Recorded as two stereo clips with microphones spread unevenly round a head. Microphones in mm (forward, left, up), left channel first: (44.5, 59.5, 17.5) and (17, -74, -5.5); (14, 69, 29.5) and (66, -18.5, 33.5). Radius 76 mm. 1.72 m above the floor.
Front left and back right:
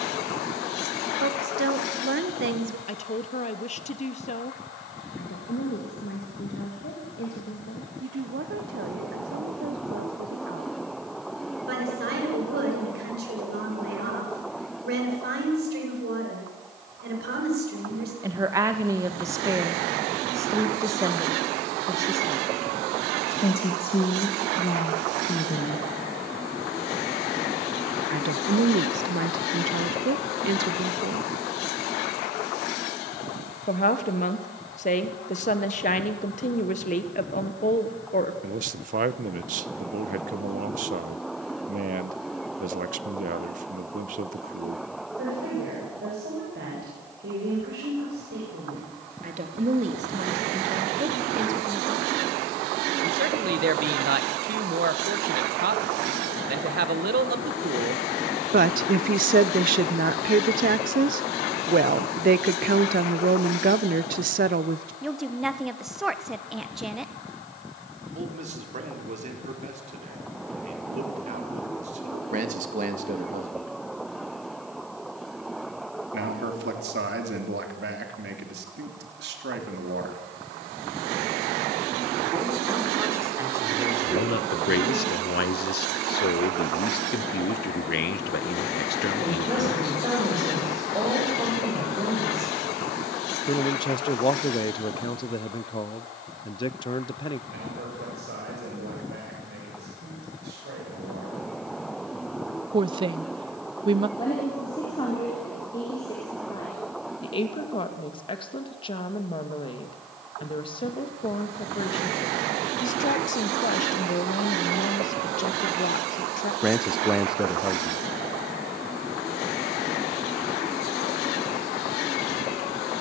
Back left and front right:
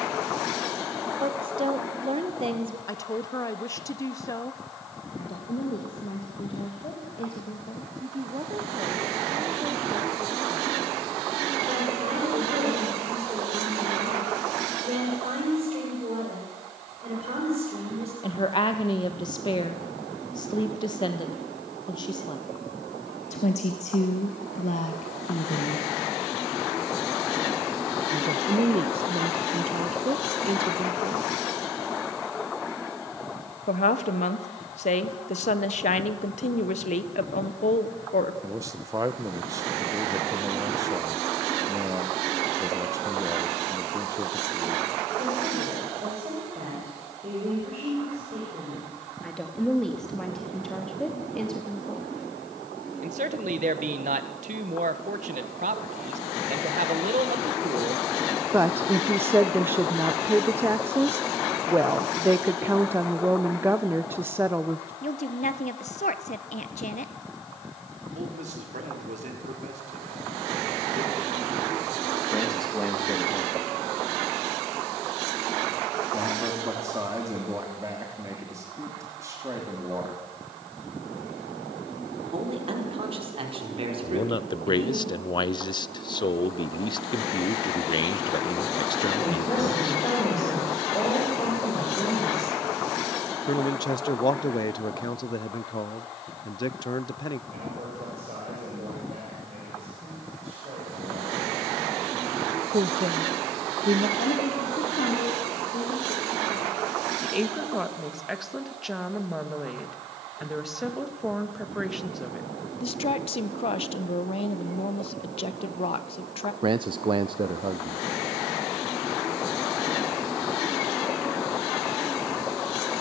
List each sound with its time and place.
1.2 s a woman speaking: 115° right, 1.6 m
2.9 s a woman speaking: 65° left, 0.9 m
5.2 s a woman speaking: 85° left, 3 m
8.0 s a woman speaking: 115° right, 1.4 m
11.7 s a woman speaking: 105° right, 9 m
18.2 s a woman speaking: 175° right, 1.7 m
23.3 s a woman speaking: 125° left, 1.6 m
28.1 s a woman speaking: 110° right, 0.7 m
33.7 s a woman speaking: 125° left, 1.5 m
38.4 s a man speaking: 120° right, 0.9 m
45.2 s a woman speaking: 105° right, 8.5 m
49.2 s a woman speaking: 150° right, 2.5 m
53.0 s a man speaking: 85° right, 1.5 m
58.5 s a woman speaking: 130° right, 0.7 m
65.0 s a woman speaking: 165° left, 1.1 m
68.2 s a man speaking: 65° right, 4.5 m
72.3 s a man speaking: 150° right, 2 m
76.1 s a man speaking: 130° right, 3 m
82.3 s a man speaking: 30° right, 5 m
84.0 s a man speaking: 75° left, 0.8 m
89.2 s a woman speaking: 170° right, 8.5 m
93.5 s a man speaking: 95° left, 0.5 m
97.5 s a man speaking: 105° right, 7 m
102.7 s a woman speaking: 45° right, 0.6 m
104.2 s a woman speaking: 145° left, 4 m
107.2 s a woman speaking: 30° left, 2 m
112.8 s a woman speaking: 100° left, 1.1 m
116.6 s a man speaking: 15° right, 0.5 m